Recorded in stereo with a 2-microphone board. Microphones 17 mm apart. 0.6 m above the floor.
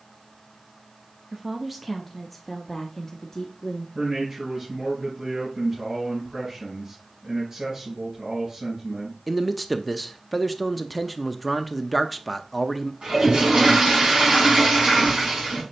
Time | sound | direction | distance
1.3 | a woman speaking | 20° right (ahead or behind) | 0.9 m
4.0 | a man speaking | 35° right (ahead or behind) | 4.5 m
9.3 | a man speaking | centre (ahead or behind) | 0.6 m
13.0 | a toilet flushing | 70° right (ahead or behind) | 5 m